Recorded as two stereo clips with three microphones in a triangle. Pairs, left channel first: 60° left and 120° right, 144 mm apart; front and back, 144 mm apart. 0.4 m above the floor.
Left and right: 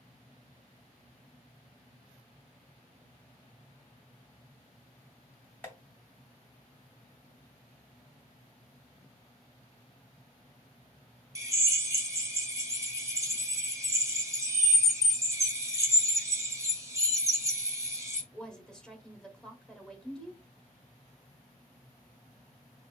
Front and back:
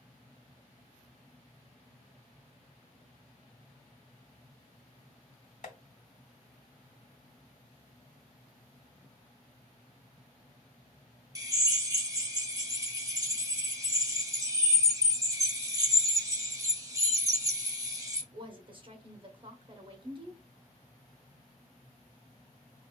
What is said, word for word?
Was it the striking of the clock that awakened you?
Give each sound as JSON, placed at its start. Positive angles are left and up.
{"t": 5.6, "sound": "tapping", "azimuth_deg": -15, "distance_m": 2.0}
{"t": 11.3, "sound": "a drill", "azimuth_deg": -155, "distance_m": 0.8}
{"t": 18.3, "sound": "a woman speaking", "azimuth_deg": 145, "distance_m": 1.1}